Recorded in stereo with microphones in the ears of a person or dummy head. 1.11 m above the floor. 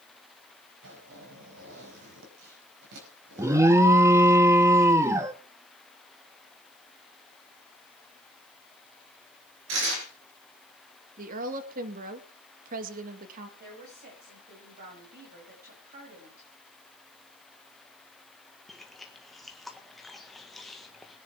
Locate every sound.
0.8 s a zipper: 75° right (ahead or behind), 5 m
3.4 s an alarm: 10° right (ahead or behind), 0.9 m
9.7 s tearing paper: 70° right (ahead or behind), 4.5 m
11.2 s a woman speaking: 45° right (ahead or behind), 1.7 m
13.6 s a woman speaking: 50° right (ahead or behind), 6.5 m
18.7 s chewing: centre (ahead or behind), 1.2 m